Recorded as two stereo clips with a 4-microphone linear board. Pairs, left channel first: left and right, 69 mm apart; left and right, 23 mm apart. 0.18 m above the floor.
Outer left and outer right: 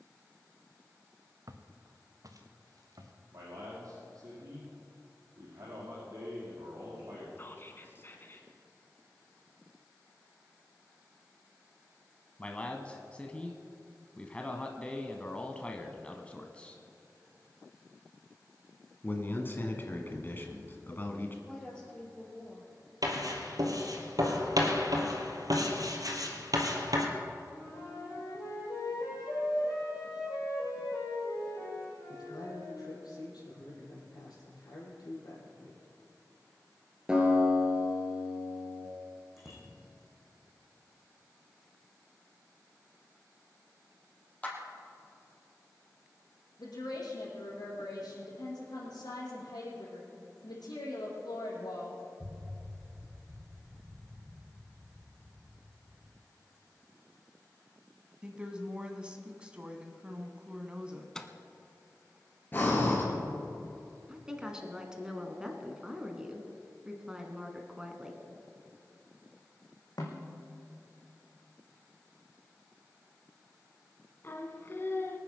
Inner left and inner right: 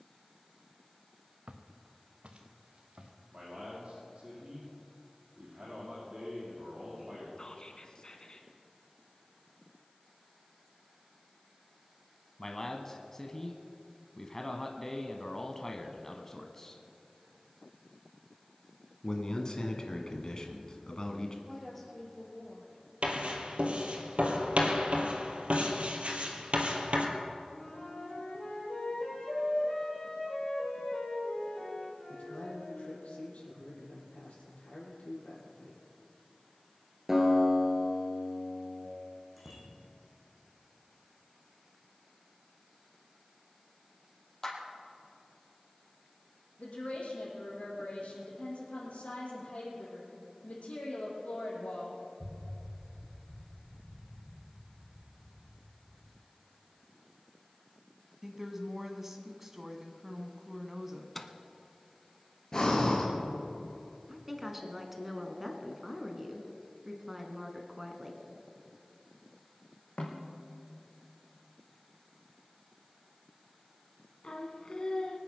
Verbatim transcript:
My lads, said he, we've had a hot day and we're all tired. My lads, said he, we've had a hot day and are all tired and out of sorts. When the unsanitary conditions about each... Let us leave the war. The time of the trip seems to hurry and have passed entirely too rapidly. The duration of the reverberation depends upon the size and height of the roof, the material of floor and wall. I think there's more in this spook story than Colonel McClure knows of. I think I should like to know all about them if I were you, replied Margaret quietly.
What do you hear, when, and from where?
1.5 s footsteps: 55° right (ahead or behind), 1.5 m; by 3.1 s 60° right (ahead or behind), 3 m
3.3 s a man speaking: 60° right (ahead or behind), 6 m
7.4 s whispering: 35° left (ahead or behind), 1.3 m
12.4 s a man speaking: 20° left (ahead or behind), 1.1 m
19.0 s a man speaking: 30° left (ahead or behind), 1.7 m
21.4 s a woman speaking: 15° left (ahead or behind), 4.5 m
23.0 s writing: 65° right (ahead or behind), 2.5 m
27.5 s a flute: 70° left (ahead or behind), 6 m
32.1 s a man speaking: 75° left (ahead or behind), 6 m
37.1 s a guitar: 15° right (ahead or behind), 3 m
39.4 s a bicycle bell: 5° right (ahead or behind), 6 m
44.4 s a clap: 20° left (ahead or behind), 4 m
46.6 s a woman speaking: 80° left, 6 m
52.2 s an explosion: 20° right (ahead or behind), 0.6 m
58.2 s a woman speaking: 15° right (ahead or behind), 1.3 m
61.1 s a microwave: 10° left (ahead or behind), 1.1 m
62.5 s breathing: 30° left (ahead or behind), 3.5 m
64.1 s a woman speaking: 10° right (ahead or behind), 1.8 m
70.0 s a snare drum: 65° left (ahead or behind), 3 m
74.2 s singing: 35° left (ahead or behind), 1.5 m